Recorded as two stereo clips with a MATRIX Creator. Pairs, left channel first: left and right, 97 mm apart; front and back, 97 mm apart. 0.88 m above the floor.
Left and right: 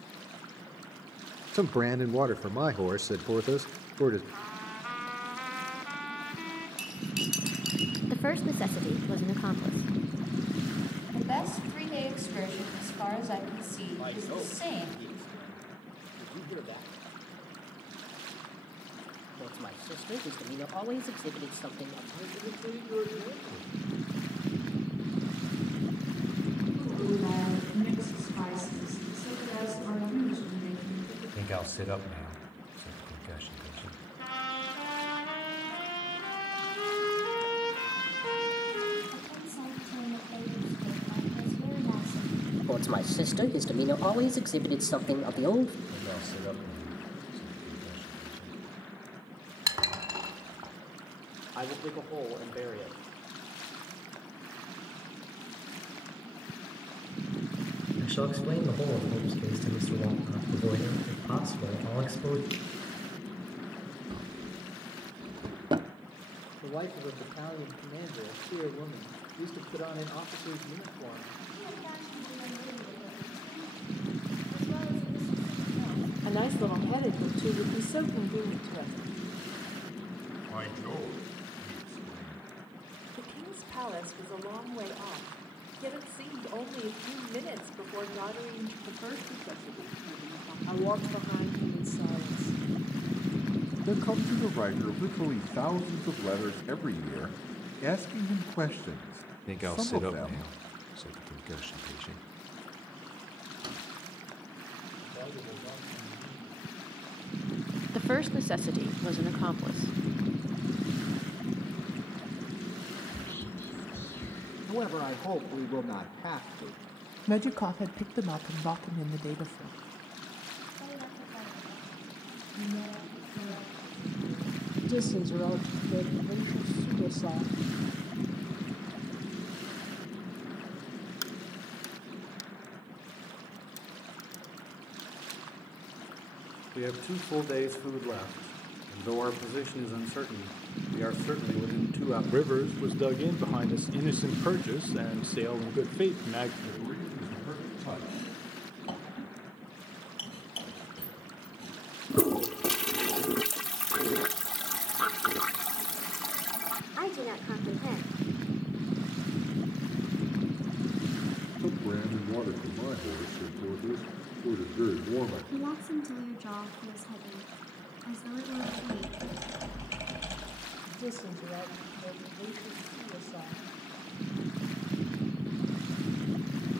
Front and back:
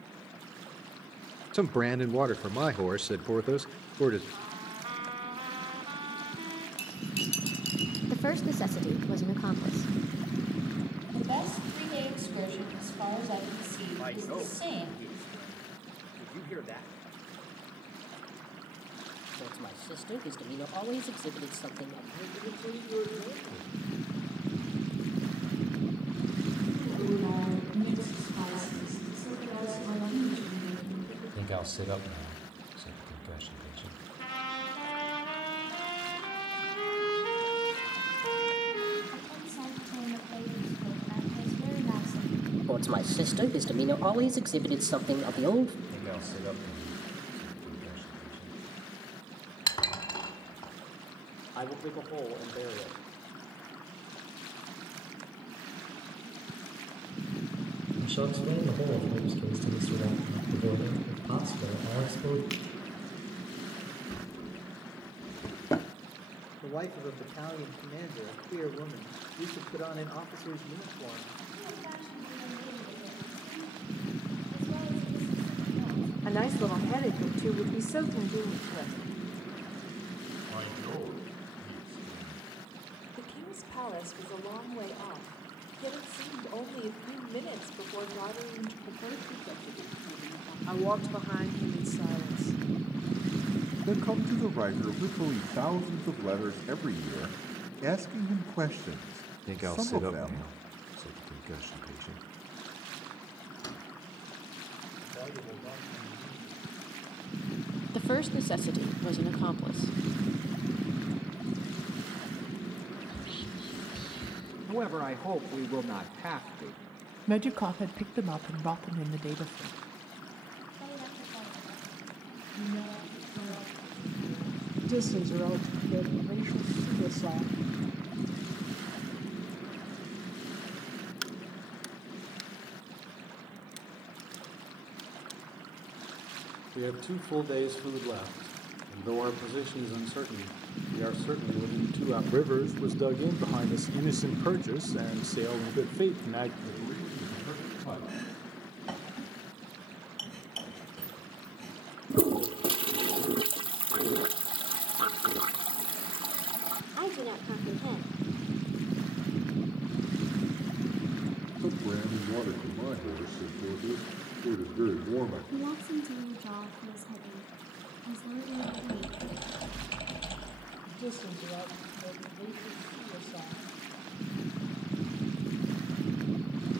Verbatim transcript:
Some bran and water for my horse, said Porthos. Porthos. The first necessity was an accomplice. The best three-day excursion, as far as I can see, is the same. Did you hear that? So it's my sister, whose demeanor always exhibited something of mixed spices, such as are usually. I think I'll sit up now, said the concussion patient. Towards my sister, his demeanor always exhibited something of the old. I think I'll sit up now. I will dig a hole and bury it. I shall explain the whole of Holmes' case to Mister Walcott, avoiding, if possible, all exposure. The wife of a battalion commander, a clear woman, used to put on an officer's uniform. A nice little headache or two would be so convenient to us. I know. The king's palace was a long way off, yet it seemed only a few minutes before doddering to the first reception. I walked behind him in silence. There comes to the writer literally thousands of letters every year, asking him questions. I think I'll Some sit up them, now, said the concussion patient. The first necessity was an accomplice. However, I hope we will not have to. Medjikov had picked them up and brought them in the day before. This is wrote the racial suicide. We have two full days' food left, and though our position is uncertain, we are certainly within two hours. Rivers was dug in behind this innocent purchase and sailed in good faith. Mag- I do not comprehend. Some bran and water for my horse, said Porthos. It is very warm. He walks into the jaw from his headache, as though it were a sleep. Distance without the suicide.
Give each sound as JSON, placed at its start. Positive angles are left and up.
{"t": 1.5, "sound": "a man speaking", "azimuth_deg": -100, "distance_m": 0.5}
{"t": 4.3, "sound": "a trumpet", "azimuth_deg": 180, "distance_m": 1.6}
{"t": 6.8, "sound": "cutlery clinking", "azimuth_deg": -5, "distance_m": 4.0}
{"t": 8.1, "sound": "a woman speaking", "azimuth_deg": 25, "distance_m": 0.8}
{"t": 11.1, "sound": "a woman speaking", "azimuth_deg": 155, "distance_m": 4.5}
{"t": 14.0, "sound": "a man speaking", "azimuth_deg": 65, "distance_m": 1.7}
{"t": 19.4, "sound": "a man speaking", "azimuth_deg": 15, "distance_m": 1.5}
{"t": 22.1, "sound": "a man speaking", "azimuth_deg": -5, "distance_m": 3.5}
{"t": 26.8, "sound": "a woman speaking", "azimuth_deg": 140, "distance_m": 9.5}
{"t": 31.4, "sound": "a man speaking", "azimuth_deg": 155, "distance_m": 2.5}
{"t": 34.2, "sound": "a trumpet", "azimuth_deg": 40, "distance_m": 5.5}
{"t": 39.1, "sound": "a woman speaking", "azimuth_deg": 80, "distance_m": 5.5}
{"t": 42.7, "sound": "a man speaking", "azimuth_deg": 135, "distance_m": 1.3}
{"t": 45.9, "sound": "a man speaking", "azimuth_deg": 115, "distance_m": 4.5}
{"t": 49.7, "sound": "dishes clattering", "azimuth_deg": -35, "distance_m": 1.7}
{"t": 51.5, "sound": "a man speaking", "azimuth_deg": -15, "distance_m": 1.6}
{"t": 58.0, "sound": "a man speaking", "azimuth_deg": 160, "distance_m": 4.5}
{"t": 62.5, "sound": "a finger snap", "azimuth_deg": 90, "distance_m": 8.5}
{"t": 64.1, "sound": "a drawer", "azimuth_deg": -55, "distance_m": 0.5}
{"t": 66.6, "sound": "a man speaking", "azimuth_deg": 50, "distance_m": 2.0}
{"t": 71.5, "sound": "a woman speaking", "azimuth_deg": 140, "distance_m": 7.5}
{"t": 76.2, "sound": "a woman speaking", "azimuth_deg": 60, "distance_m": 3.0}
{"t": 80.5, "sound": "a man speaking", "azimuth_deg": 155, "distance_m": 4.5}
{"t": 83.2, "sound": "a woman speaking", "azimuth_deg": -20, "distance_m": 2.0}
{"t": 88.8, "sound": "a woman speaking", "azimuth_deg": 0, "distance_m": 1.7}
{"t": 90.7, "sound": "a woman speaking", "azimuth_deg": 90, "distance_m": 1.7}
{"t": 93.9, "sound": "a man speaking", "azimuth_deg": 140, "distance_m": 1.0}
{"t": 99.5, "sound": "a man speaking", "azimuth_deg": 170, "distance_m": 0.9}
{"t": 103.6, "sound": "a microwave", "azimuth_deg": -45, "distance_m": 1.4}
{"t": 105.0, "sound": "a man speaking", "azimuth_deg": 65, "distance_m": 4.5}
{"t": 107.9, "sound": "a woman speaking", "azimuth_deg": -15, "distance_m": 0.8}
{"t": 113.1, "sound": "whispering", "azimuth_deg": 25, "distance_m": 1.4}
{"t": 114.7, "sound": "a man speaking", "azimuth_deg": 110, "distance_m": 1.2}
{"t": 117.3, "sound": "a woman speaking", "azimuth_deg": 115, "distance_m": 0.9}
{"t": 120.8, "sound": "a woman speaking", "azimuth_deg": 55, "distance_m": 5.0}
{"t": 122.5, "sound": "a woman speaking", "azimuth_deg": 55, "distance_m": 9.0}
{"t": 124.8, "sound": "a woman speaking", "azimuth_deg": 125, "distance_m": 1.7}
{"t": 131.2, "sound": "a crack", "azimuth_deg": 80, "distance_m": 0.9}
{"t": 136.8, "sound": "a man speaking", "azimuth_deg": 150, "distance_m": 1.7}
{"t": 142.3, "sound": "a man speaking", "azimuth_deg": -160, "distance_m": 0.6}
{"t": 146.6, "sound": "a man speaking", "azimuth_deg": 35, "distance_m": 5.0}
{"t": 148.1, "sound": "chopping", "azimuth_deg": 85, "distance_m": 3.5}
{"t": 152.1, "sound": "a toilet flushing", "azimuth_deg": 175, "distance_m": 0.6}
{"t": 157.0, "sound": "a woman speaking", "azimuth_deg": 145, "distance_m": 2.5}
{"t": 161.6, "sound": "a man speaking", "azimuth_deg": 135, "distance_m": 1.9}
{"t": 165.5, "sound": "a woman speaking", "azimuth_deg": 175, "distance_m": 2.0}
{"t": 168.5, "sound": "typing on a keyboard", "azimuth_deg": -30, "distance_m": 3.0}
{"t": 170.9, "sound": "a woman speaking", "azimuth_deg": 30, "distance_m": 4.0}